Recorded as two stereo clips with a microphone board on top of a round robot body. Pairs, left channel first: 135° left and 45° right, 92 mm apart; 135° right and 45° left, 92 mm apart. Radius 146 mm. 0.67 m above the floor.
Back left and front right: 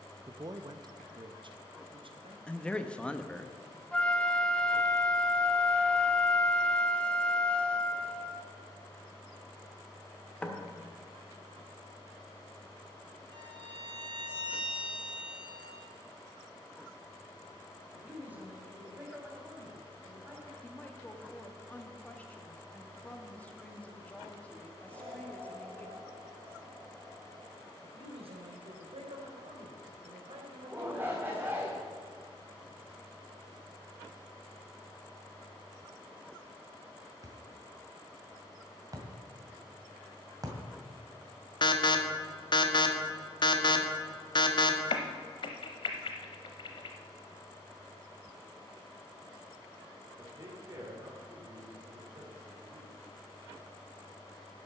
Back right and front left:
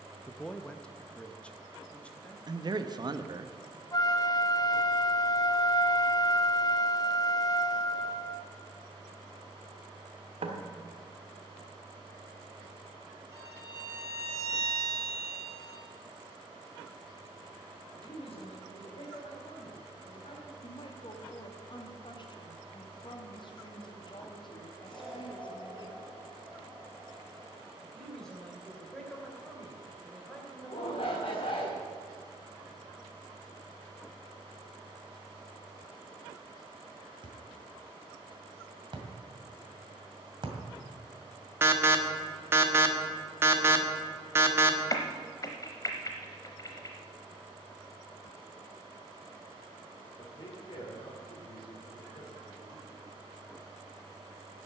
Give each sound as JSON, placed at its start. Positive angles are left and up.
{"t": 0.3, "sound": "a man speaking", "azimuth_deg": -60, "distance_m": 0.7}
{"t": 2.5, "sound": "a man speaking", "azimuth_deg": 60, "distance_m": 1.1}
{"t": 3.9, "sound": "a flute", "azimuth_deg": -150, "distance_m": 1.4}
{"t": 10.4, "sound": "knocking", "azimuth_deg": 55, "distance_m": 1.6}
{"t": 13.3, "sound": "a violin", "azimuth_deg": -10, "distance_m": 3.5}
{"t": 17.9, "sound": "a man speaking", "azimuth_deg": -120, "distance_m": 4.0}
{"t": 20.6, "sound": "a woman speaking", "azimuth_deg": -155, "distance_m": 2.0}
{"t": 24.9, "sound": "an explosion", "azimuth_deg": -40, "distance_m": 5.0}
{"t": 27.8, "sound": "a man speaking", "azimuth_deg": -50, "distance_m": 3.0}
{"t": 30.7, "sound": "a shout", "azimuth_deg": -115, "distance_m": 2.0}
{"t": 37.2, "sound": "a thud", "azimuth_deg": 5, "distance_m": 2.0}
{"t": 41.6, "sound": "an alarm", "azimuth_deg": 110, "distance_m": 1.4}
{"t": 44.9, "sound": "a crack", "azimuth_deg": 170, "distance_m": 0.8}
{"t": 50.2, "sound": "a man speaking", "azimuth_deg": -95, "distance_m": 3.0}